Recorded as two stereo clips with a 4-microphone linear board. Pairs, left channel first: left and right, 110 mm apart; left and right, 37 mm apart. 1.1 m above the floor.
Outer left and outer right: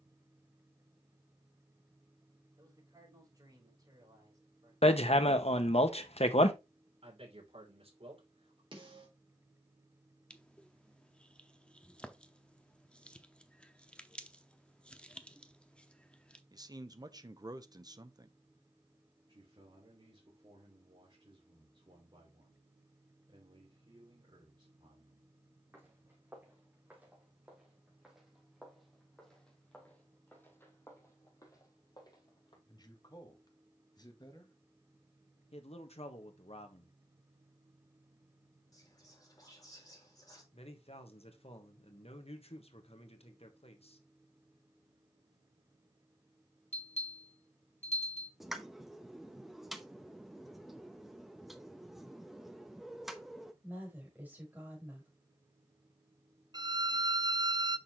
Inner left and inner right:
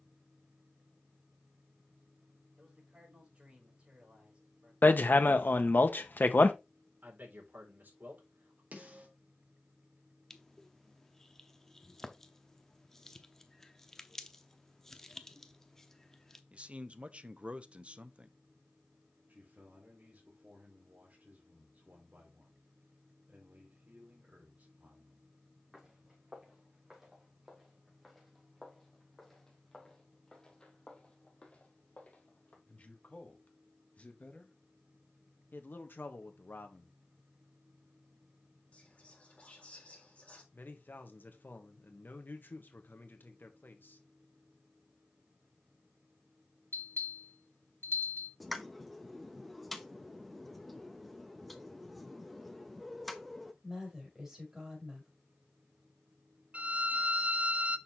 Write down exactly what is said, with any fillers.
Sledgehammer on mulch. Take one. I beg your pardon, Miss Gwilt. He seems much engrossed in something. She fell on her knees before him and washed his wounds one by one, then laid healing herbs upon them. And you're cold. Is it better? He had little trouble with the robin. Many thousands had fallen, and no new troops were coming to take their place. Mother is her godmother.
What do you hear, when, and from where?
2.6 s a man speaking: 30° right (ahead or behind), 5.5 m
4.8 s hammering: 65° left (ahead or behind), 0.8 m
7.0 s a man speaking: 60° right (ahead or behind), 3.5 m
8.7 s a snare drum: 45° right (ahead or behind), 3.5 m
10.3 s crushing: 10° left (ahead or behind), 0.7 m
16.5 s a man speaking: 35° right (ahead or behind), 0.7 m
19.3 s a man speaking: 45° right (ahead or behind), 3 m
25.7 s footsteps: 20° right (ahead or behind), 3.5 m; by 32.6 s 45° left (ahead or behind), 2.5 m
32.7 s a man speaking: 40° left (ahead or behind), 1.6 m
35.5 s a man speaking: 65° left (ahead or behind), 1.3 m
38.7 s whispering: 35° left (ahead or behind), 3.5 m
40.5 s a man speaking: 65° left (ahead or behind), 1.3 m
46.7 s a bell: 80° left, 1.8 m
48.4 s a pop: centre (ahead or behind), 0.8 m
53.6 s a woman speaking: 15° right (ahead or behind), 4.5 m
56.5 s a violin: 35° right (ahead or behind), 0.5 m